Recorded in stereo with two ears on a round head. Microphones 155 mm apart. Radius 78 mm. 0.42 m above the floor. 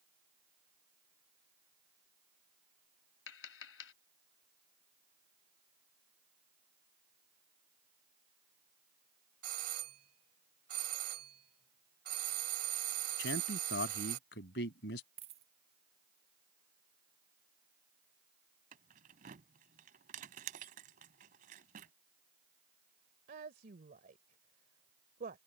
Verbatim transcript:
Champy thought he could beat Mister As you like, but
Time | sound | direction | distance
3.3 | tapping | 80° left | ?
9.4 | a doorbell | 55° right (ahead or behind) | ?
13.2 | a man speaking | 70° left (ahead or behind) | ?
15.2 | a dropped coin | 35° right (ahead or behind) | ?
18.7 | keys jangling | 50° right (ahead or behind) | ?
23.3 | a woman speaking | 55° right (ahead or behind) | ?